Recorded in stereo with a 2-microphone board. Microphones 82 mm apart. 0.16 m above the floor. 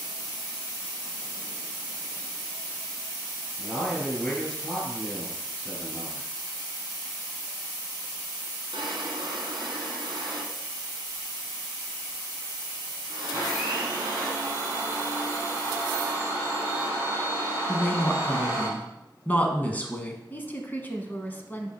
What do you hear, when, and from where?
3.6 s a man speaking: 10° left (ahead or behind), 3 m
8.7 s a drawer: 60° right (ahead or behind), 1.5 m
13.3 s a blender: 35° right (ahead or behind), 4 m
17.7 s a woman speaking: 20° left (ahead or behind), 1.2 m
20.3 s a woman speaking: 25° left (ahead or behind), 1.0 m